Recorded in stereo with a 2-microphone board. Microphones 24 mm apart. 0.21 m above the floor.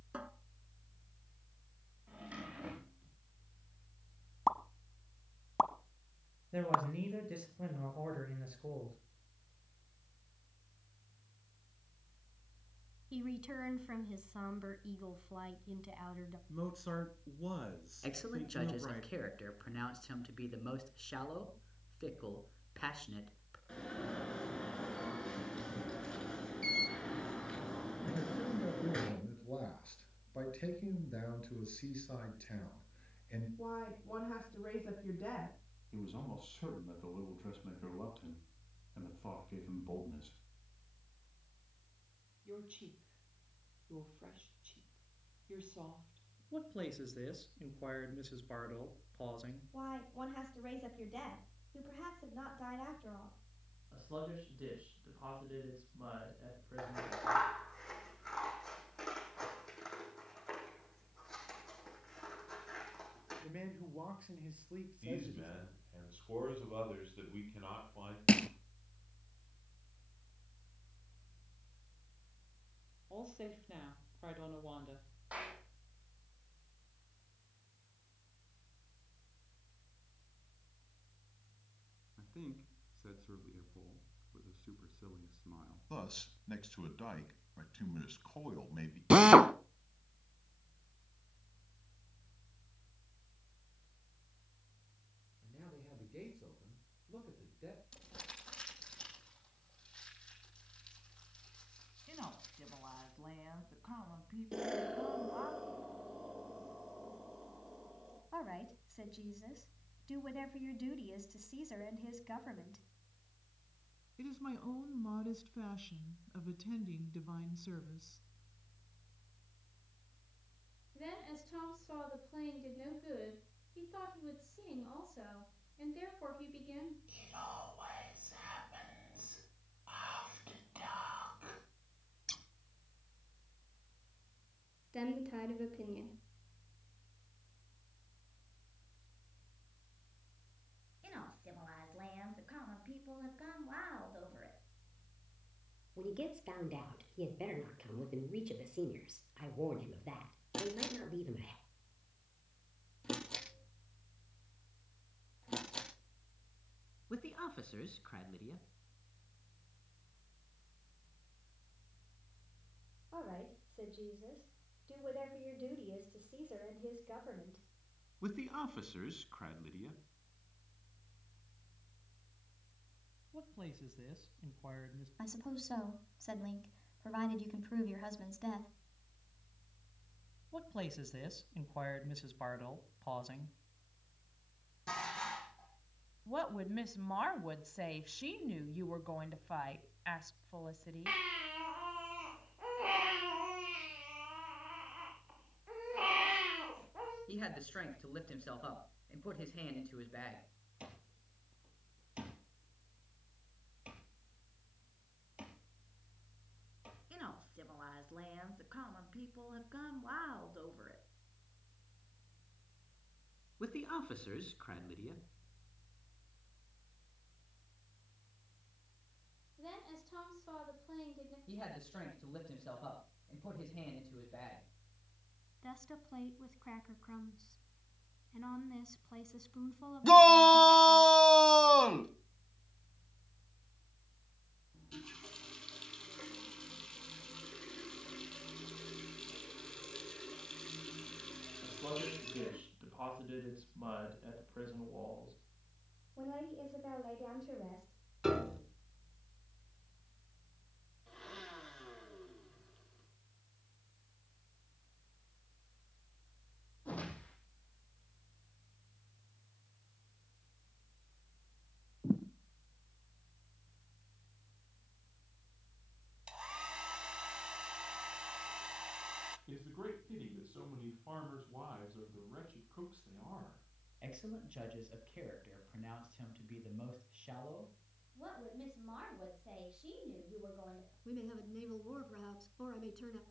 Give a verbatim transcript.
There was neither discipline nor order in the schools. He returned from his somber eagle flight into outer darkness. Mozart was. Excellent judges of character pronounced him to be the most shallow, fickle, passionate. In a film that ruined at last by taking him down to a seaside town and why one has to raise up your dead. He was almost certain that the little dressmaker loved him, and the thought gave him boldness. Your cheek, your fresh cheek, your soft. What place is this? Inquired Missus Bardell, pausing. Why, one has to raise up your dead, who perhaps have not died after all. A sluggish ditch deposited its mud at the prisoner's feet. The man who walks in his sleep says these men and scores of others that we cannot find. All safe now, cried Onawanda. I think, said Sir Leopold, with a supercilious smile. Thus, next to a dike, a bituminous coil may be... And now they have the gates open. Look at the depth. In all civilized lands, the common people become All right, said Jesus. Do whatever your duty is to Caesar and his government. It is my own modest fashion of attending divine service. Then, as Tom saw the playing did no good, he thought he would sing also, and therefore he began, It always happens after dark. Stem the tide of opinion. In all civilized lands, the common people have gone wild over it. When he gets found out, he had better not come within reach of the seniors. I warned him of that. They might not leave him ahead. With the officers, cried Lydia. All right, said Jesus. Do whatever your duty is to Caesar and his government. With the officers, cried Lydia. What place is this? Inquired Miss... I suppose so, said Link, provided you can prove your husband's death. What place is this? Inquired Missus Bardell, pausing. What would Miss Marwood say if she knew you were going to fight? Asked Felicity. He had the strength to lift himself up and put his hand into his bag. In all civilized lands, the common people have gone wild over it. With the officers, cried Lydia. Then, as Tom saw the playing did not... He had the strength to lift himself up and put his hand into his bag. Dust a plate with cracker crumbs, and on this place a spoonful of... Goal! A sluggish dish deposited its mud at the prison walls. When Lady Isabel lay down to rest, It is a great pity that so many farmers' wives are the wretched cooks they are. Excellent judges of character pronounced him to be the most shallow. What would Miss Marwood say if she knew you were going to... We may have a naval war, perhaps, or I may turn up...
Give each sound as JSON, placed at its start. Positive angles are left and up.
{"t": 0.1, "sound": "a cupboard door", "side_deg": -65, "distance_m": 0.8}
{"t": 2.1, "sound": "a drawer", "side_deg": -60, "distance_m": 9.0}
{"t": 4.5, "sound": "a pop", "side_deg": 20, "distance_m": 0.9}
{"t": 6.5, "sound": "a man speaking", "side_deg": -65, "distance_m": 4.5}
{"t": 13.1, "sound": "a woman speaking", "side_deg": -45, "distance_m": 1.4}
{"t": 16.5, "sound": "a man speaking", "side_deg": 0, "distance_m": 2.0}
{"t": 18.0, "sound": "a man speaking", "side_deg": 15, "distance_m": 3.0}
{"t": 23.7, "sound": "an alarm", "side_deg": 30, "distance_m": 4.0}
{"t": 28.1, "sound": "a man speaking", "side_deg": 55, "distance_m": 4.5}
{"t": 33.6, "sound": "a woman speaking", "side_deg": 65, "distance_m": 7.5}
{"t": 35.9, "sound": "a man speaking", "side_deg": 15, "distance_m": 7.5}
{"t": 42.5, "sound": "a woman speaking", "side_deg": -55, "distance_m": 4.5}
{"t": 46.5, "sound": "a man speaking", "side_deg": 10, "distance_m": 3.0}
{"t": 49.7, "sound": "a woman speaking", "side_deg": -5, "distance_m": 6.5}
{"t": 53.9, "sound": "a man speaking", "side_deg": -65, "distance_m": 9.5}
{"t": 56.8, "sound": "scissors", "side_deg": 15, "distance_m": 6.5}
{"t": 63.4, "sound": "a man speaking", "side_deg": -65, "distance_m": 3.5}
{"t": 65.0, "sound": "a man speaking", "side_deg": -75, "distance_m": 6.0}
{"t": 68.3, "sound": "crushing", "side_deg": 55, "distance_m": 0.9}
{"t": 73.1, "sound": "a woman speaking", "side_deg": -40, "distance_m": 4.5}
{"t": 75.3, "sound": "a clap", "side_deg": -65, "distance_m": 8.5}
{"t": 82.2, "sound": "a man speaking", "side_deg": -35, "distance_m": 2.0}
{"t": 85.9, "sound": "a man speaking", "side_deg": 25, "distance_m": 1.4}
{"t": 89.1, "sound": "a drill", "side_deg": -50, "distance_m": 0.6}
{"t": 95.4, "sound": "a man speaking", "side_deg": -20, "distance_m": 4.0}
{"t": 97.9, "sound": "crumpling", "side_deg": 40, "distance_m": 7.5}
{"t": 102.1, "sound": "a woman speaking", "side_deg": -40, "distance_m": 1.7}
{"t": 104.5, "sound": "an explosion", "side_deg": -30, "distance_m": 3.0}
{"t": 108.3, "sound": "a woman speaking", "side_deg": -10, "distance_m": 1.8}
{"t": 114.2, "sound": "a woman speaking", "side_deg": 0, "distance_m": 1.6}
{"t": 121.0, "sound": "a woman speaking", "side_deg": 15, "distance_m": 4.5}
{"t": 127.1, "sound": "whispering", "side_deg": -75, "distance_m": 6.5}
{"t": 132.3, "sound": "scissors", "side_deg": 15, "distance_m": 0.8}
{"t": 134.9, "sound": "a woman speaking", "side_deg": -40, "distance_m": 4.0}
{"t": 141.0, "sound": "a woman speaking", "side_deg": -65, "distance_m": 4.5}
{"t": 146.0, "sound": "a woman speaking", "side_deg": -40, "distance_m": 4.5}
{"t": 150.5, "sound": "a camera shutter", "side_deg": 30, "distance_m": 4.0}
{"t": 157.1, "sound": "a man speaking", "side_deg": 50, "distance_m": 1.7}
{"t": 163.1, "sound": "a woman speaking", "side_deg": -65, "distance_m": 6.5}
{"t": 168.2, "sound": "a man speaking", "side_deg": -15, "distance_m": 1.8}
{"t": 173.3, "sound": "a man speaking", "side_deg": -40, "distance_m": 1.2}
{"t": 175.2, "sound": "a woman speaking", "side_deg": 10, "distance_m": 1.7}
{"t": 180.5, "sound": "a man speaking", "side_deg": 10, "distance_m": 1.2}
{"t": 184.9, "sound": "dishes clattering", "side_deg": 35, "distance_m": 7.0}
{"t": 186.3, "sound": "a woman speaking", "side_deg": 0, "distance_m": 1.1}
{"t": 191.1, "sound": "a baby crying", "side_deg": -55, "distance_m": 10.0}
{"t": 197.3, "sound": "a man speaking", "side_deg": 55, "distance_m": 3.5}
{"t": 200.8, "sound": "an alarm clock", "side_deg": -55, "distance_m": 3.5}
{"t": 207.1, "sound": "a woman speaking", "side_deg": -65, "distance_m": 3.0}
{"t": 213.6, "sound": "a man speaking", "side_deg": 55, "distance_m": 2.5}
{"t": 219.6, "sound": "a woman speaking", "side_deg": 5, "distance_m": 7.0}
{"t": 221.5, "sound": "a man speaking", "side_deg": 40, "distance_m": 7.5}
{"t": 225.6, "sound": "a woman speaking", "side_deg": 20, "distance_m": 1.5}
{"t": 230.0, "sound": "a shout", "side_deg": 25, "distance_m": 1.1}
{"t": 234.7, "sound": "a running tap", "side_deg": 25, "distance_m": 4.5}
{"t": 241.6, "sound": "a man speaking", "side_deg": -60, "distance_m": 8.0}
{"t": 246.2, "sound": "a woman speaking", "side_deg": -10, "distance_m": 7.5}
{"t": 248.2, "sound": "a piano", "side_deg": -20, "distance_m": 2.5}
{"t": 251.1, "sound": "a blender", "side_deg": 15, "distance_m": 7.0}
{"t": 256.9, "sound": "a whoosh", "side_deg": 80, "distance_m": 4.5}
{"t": 262.0, "sound": "a thud", "side_deg": 50, "distance_m": 2.0}
{"t": 266.3, "sound": "a hair dryer", "side_deg": -40, "distance_m": 0.7}
{"t": 269.5, "sound": "a man speaking", "side_deg": -65, "distance_m": 8.0}
{"t": 274.0, "sound": "a man speaking", "side_deg": -45, "distance_m": 6.0}
{"t": 278.1, "sound": "a woman speaking", "side_deg": -35, "distance_m": 9.0}
{"t": 281.1, "sound": "a woman speaking", "side_deg": 15, "distance_m": 2.5}